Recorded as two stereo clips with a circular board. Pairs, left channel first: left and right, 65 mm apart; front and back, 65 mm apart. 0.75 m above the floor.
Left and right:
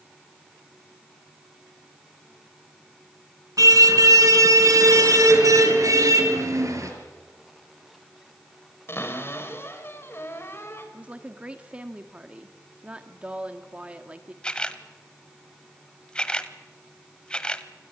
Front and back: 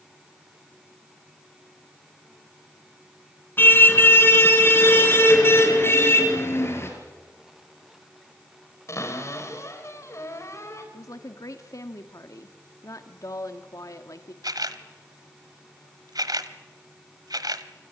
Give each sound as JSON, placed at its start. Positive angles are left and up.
{"t": 3.6, "sound": "a car horn", "azimuth_deg": -60, "distance_m": 3.0}
{"t": 8.9, "sound": "a cupboard door", "azimuth_deg": 40, "distance_m": 4.5}
{"t": 10.9, "sound": "a woman speaking", "azimuth_deg": -20, "distance_m": 1.2}
{"t": 14.4, "sound": "a camera shutter", "azimuth_deg": 165, "distance_m": 1.6}